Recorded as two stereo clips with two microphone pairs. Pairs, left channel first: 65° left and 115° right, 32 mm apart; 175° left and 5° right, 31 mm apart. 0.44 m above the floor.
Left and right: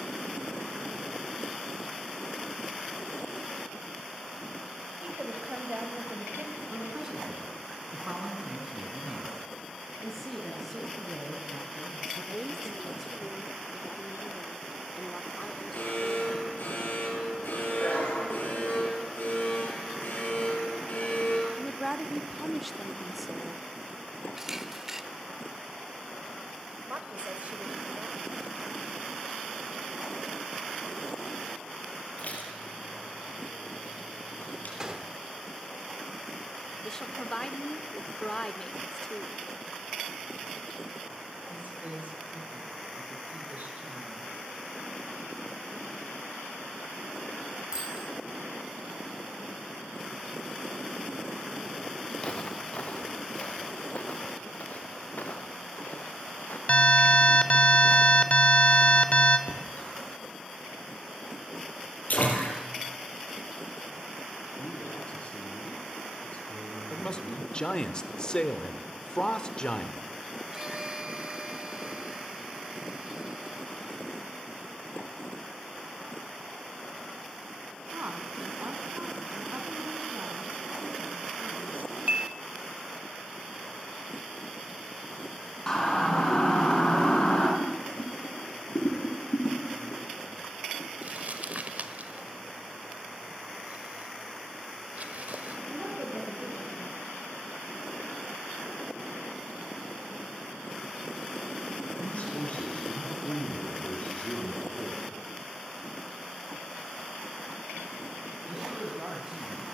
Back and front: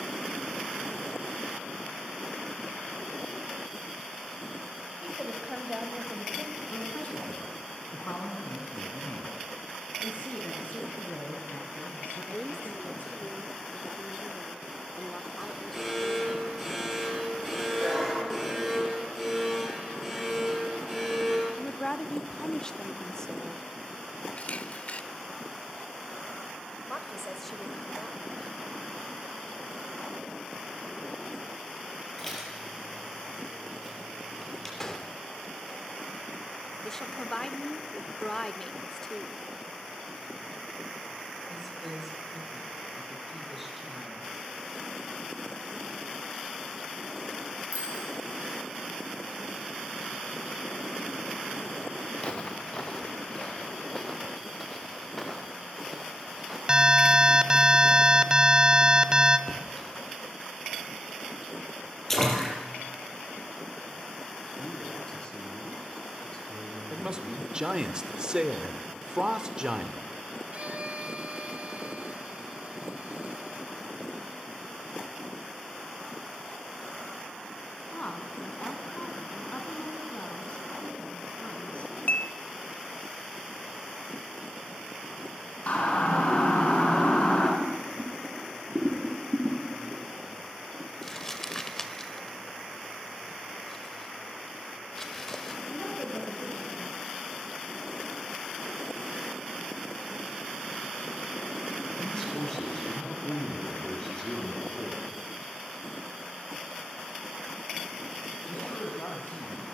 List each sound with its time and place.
5.0 s a woman speaking: 75° right, 3 m
6.7 s a man speaking: straight behind, 4.5 m
10.0 s a man speaking: 150° left, 5.5 m
12.3 s a woman speaking: 120° left, 0.8 m
15.4 s an alarm: 85° left, 8 m
21.6 s a woman speaking: 155° left, 1.0 m
24.4 s a camera shutter: 170° left, 1.0 m
26.9 s a woman speaking: 105° right, 1.9 m
32.2 s dishes clattering: 95° left, 7.5 m
34.8 s a gunshot: 135° right, 1.3 m
36.8 s a woman speaking: 110° left, 0.9 m
41.5 s a woman speaking: 90° right, 8 m
47.7 s a bicycle bell: 45° right, 3 m
52.2 s footsteps: 120° left, 2.5 m; by 56.6 s 85° left, 4 m
56.7 s an alarm: 50° left, 1.2 m
59.5 s a splash: 95° left, 5.5 m
64.6 s a man speaking: 115° left, 4.5 m
66.9 s a man speaking: 30° left, 1.4 m
70.5 s a violin: 45° right, 3 m
77.9 s a woman speaking: 130° right, 3.5 m
82.1 s dishes clattering: 155° right, 1.1 m
85.7 s a siren: 135° left, 6 m; by 87.5 s 125° left, 6.5 m
87.6 s boiling: 60° left, 6.5 m
91.0 s crumpling: 110° right, 1.6 m
95.7 s a woman speaking: 140° right, 9 m
101.9 s a man speaking: 110° left, 9 m
108.5 s a man speaking: straight behind, 3.5 m